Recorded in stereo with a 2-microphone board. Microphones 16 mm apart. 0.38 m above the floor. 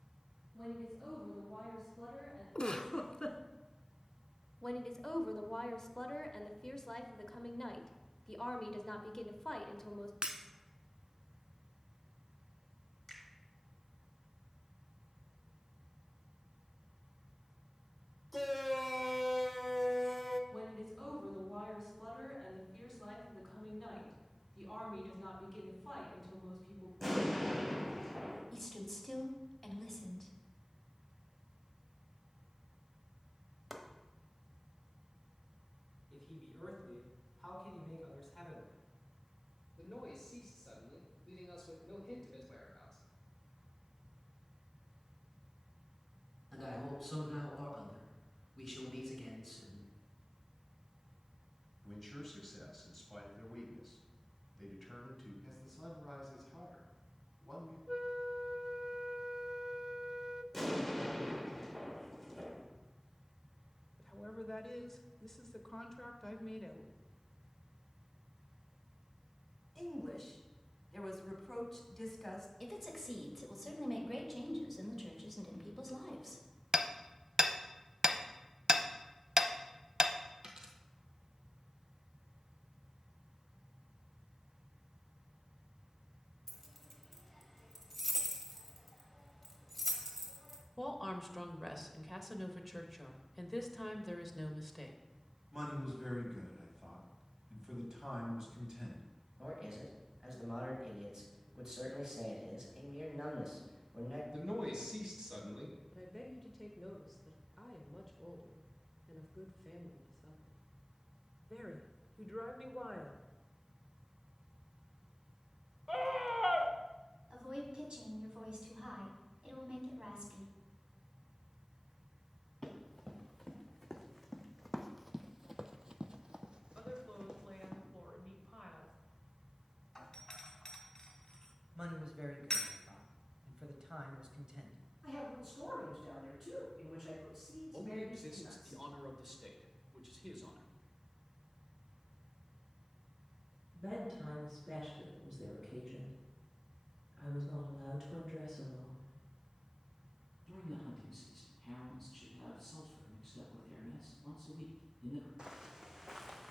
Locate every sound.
0.5 s a woman speaking: 10° left (ahead or behind), 4 m
2.5 s a giggle: 65° left (ahead or behind), 0.7 m
4.6 s a woman speaking: 30° left (ahead or behind), 0.9 m
10.2 s breaking glass: 75° right (ahead or behind), 0.8 m
13.1 s a finger snap: 10° left (ahead or behind), 3 m
18.3 s a shout: 5° right (ahead or behind), 0.9 m
20.5 s a woman speaking: 10° right (ahead or behind), 4 m
27.0 s an explosion: centre (ahead or behind), 4 m
28.5 s a woman speaking: 5° left (ahead or behind), 1.7 m
33.7 s chopping: 10° right (ahead or behind), 1.0 m
36.1 s a man speaking: 5° right (ahead or behind), 3.5 m
39.8 s a man speaking: 10° left (ahead or behind), 1.6 m
46.5 s a man speaking: centre (ahead or behind), 3.5 m
51.8 s a man speaking: centre (ahead or behind), 2.5 m
55.4 s a man speaking: 15° left (ahead or behind), 2.5 m
57.9 s a flute: 35° right (ahead or behind), 0.5 m
60.5 s an explosion: centre (ahead or behind), 1.5 m
64.0 s a woman speaking: 20° left (ahead or behind), 1.0 m
69.8 s a woman speaking: 10° left (ahead or behind), 2.0 m
72.6 s a woman speaking: 15° right (ahead or behind), 1.8 m
76.7 s hammering: 40° right (ahead or behind), 0.6 m
80.4 s a dropped coin: 35° right (ahead or behind), 1.5 m
86.5 s keys jangling: 5° right (ahead or behind), 1.3 m
90.8 s a woman speaking: 5° right (ahead or behind), 1.1 m
95.5 s a man speaking: 35° right (ahead or behind), 3 m
99.4 s a man speaking: 40° right (ahead or behind), 3 m
104.3 s a man speaking: 55° right (ahead or behind), 2 m
105.9 s a woman speaking: centre (ahead or behind), 0.8 m
111.5 s a woman speaking: 25° right (ahead or behind), 0.9 m
115.9 s a scream: 25° right (ahead or behind), 0.9 m
117.3 s a woman speaking: 65° right (ahead or behind), 2.5 m
122.6 s running footsteps: 20° left (ahead or behind), 2.5 m; by 127.8 s 55° right (ahead or behind), 1.6 m
126.8 s a woman speaking: 45° right (ahead or behind), 1.7 m
129.9 s a doorbell: 35° left (ahead or behind), 1.5 m
131.8 s a man speaking: 55° right (ahead or behind), 1.5 m
135.0 s a man speaking: 10° right (ahead or behind), 3.5 m
137.7 s a man speaking: 25° right (ahead or behind), 1.3 m
143.7 s a woman speaking: 20° right (ahead or behind), 4.5 m
150.5 s a man speaking: 5° left (ahead or behind), 4 m
155.4 s footsteps: 60° right (ahead or behind), 1.0 m; by 156.5 s 25° right (ahead or behind), 1.3 m